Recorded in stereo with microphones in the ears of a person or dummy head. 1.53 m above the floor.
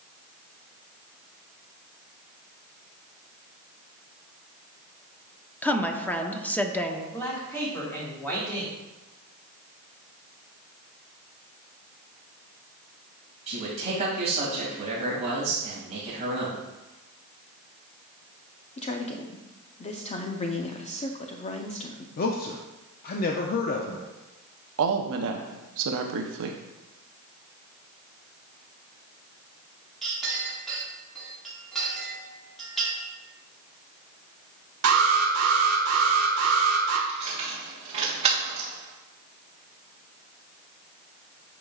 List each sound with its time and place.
5.6 s a woman speaking: 5° left (ahead or behind), 0.6 m
7.1 s a man speaking: 10° left (ahead or behind), 1.9 m
13.5 s a man speaking: 30° right (ahead or behind), 2.5 m
18.8 s a woman speaking: 35° left (ahead or behind), 0.7 m
22.2 s a man speaking: 45° left (ahead or behind), 0.6 m
24.8 s a woman speaking: 70° right (ahead or behind), 0.8 m
30.0 s a clink: centre (ahead or behind), 1.9 m
34.8 s an alarm: 80° right, 1.5 m
37.1 s keys jangling: 35° right (ahead or behind), 1.2 m